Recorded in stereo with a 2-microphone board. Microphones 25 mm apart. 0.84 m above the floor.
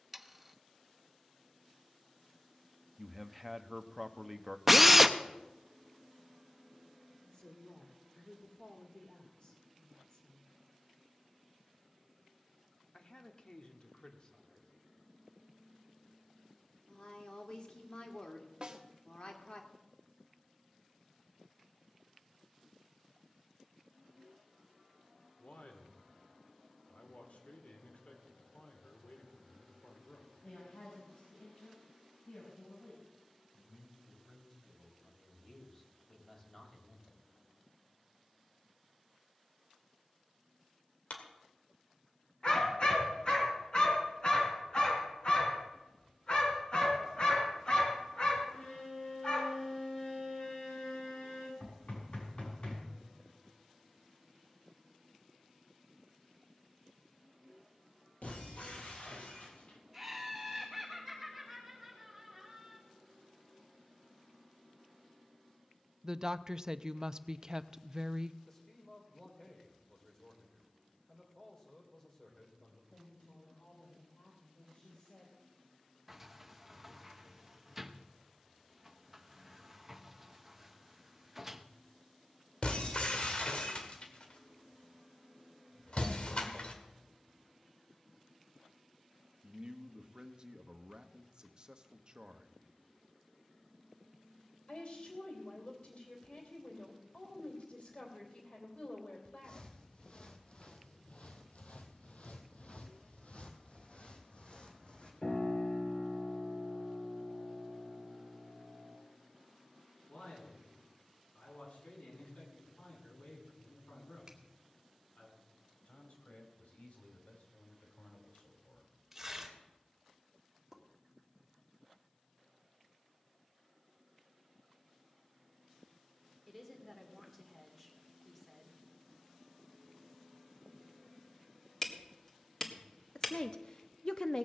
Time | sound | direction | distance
0.1 | sawing | 10° right (ahead or behind) | 0.5 m
3.0 | a man speaking | 5° right (ahead or behind) | 0.8 m
4.7 | a drill | 5° right (ahead or behind) | 0.7 m
7.2 | a woman speaking | 35° left (ahead or behind) | 2 m
12.9 | a man speaking | 40° left (ahead or behind) | 1.6 m
16.9 | a woman speaking | 40° left (ahead or behind) | 2 m
18.6 | a snare drum | 35° right (ahead or behind) | 1.4 m
25.4 | a man speaking | 65° left (ahead or behind) | 2.5 m
30.4 | a man speaking | 80° left | 5.5 m
33.5 | a man speaking | 25° left (ahead or behind) | 4 m
35.0 | a man speaking | 20° left (ahead or behind) | 3.5 m
41.1 | a clap | 80° left | 2.5 m
42.4 | a dog barking | 45° left (ahead or behind) | 4 m
48.5 | a violin | 55° left (ahead or behind) | 5.5 m
51.6 | knocking | 55° left (ahead or behind) | 6 m
58.2 | breaking glass | 80° left | 9.5 m
59.9 | laughter | 5° left (ahead or behind) | 2.5 m
66.0 | a woman speaking | 30° right (ahead or behind) | 0.5 m
68.5 | a man speaking | 25° left (ahead or behind) | 3.5 m
72.9 | a woman speaking | 80° left | 4 m
76.1 | a sliding door | 10° right (ahead or behind) | 0.7 m
82.6 | breaking glass | 50° left (ahead or behind) | 2.0 m
89.4 | a man speaking | 40° right (ahead or behind) | 1.0 m
94.7 | a woman speaking | 55° left (ahead or behind) | 3 m
99.4 | footsteps | 40° left (ahead or behind) | 2.5 m
105.2 | a piano | 50° left (ahead or behind) | 4 m
110.1 | a man speaking | 70° left (ahead or behind) | 8.5 m
114.3 | a finger snap | 25° right (ahead or behind) | 2 m
115.8 | a man speaking | 70° left (ahead or behind) | 4 m
119.1 | tearing paper | 15° right (ahead or behind) | 2 m
120.7 | a pop | 10° right (ahead or behind) | 2.5 m
126.5 | a woman speaking | 5° left (ahead or behind) | 3 m
131.8 | hammering | 20° left (ahead or behind) | 1.6 m
133.2 | a woman speaking | 35° left (ahead or behind) | 0.9 m